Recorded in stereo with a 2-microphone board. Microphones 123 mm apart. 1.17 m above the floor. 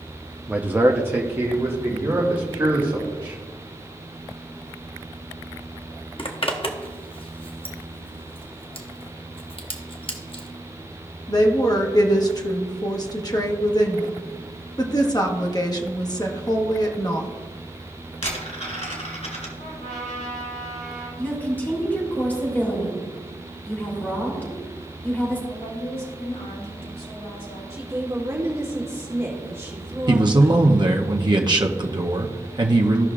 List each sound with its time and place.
0.5 s a man speaking: 10° right (ahead or behind), 0.5 m; by 3.4 s 20° right (ahead or behind), 3 m
6.2 s a zipper: 45° left (ahead or behind), 0.9 m
11.3 s a woman speaking: 30° left (ahead or behind), 1.1 m
18.2 s a dropped coin: 65° left (ahead or behind), 2 m
19.6 s a trumpet: 80° left, 4 m
21.2 s a woman speaking: 15° left (ahead or behind), 3 m
25.5 s a woman speaking: 50° left (ahead or behind), 4 m
27.7 s a woman speaking: 25° right (ahead or behind), 2.5 m
30.1 s a man speaking: 35° right (ahead or behind), 0.7 m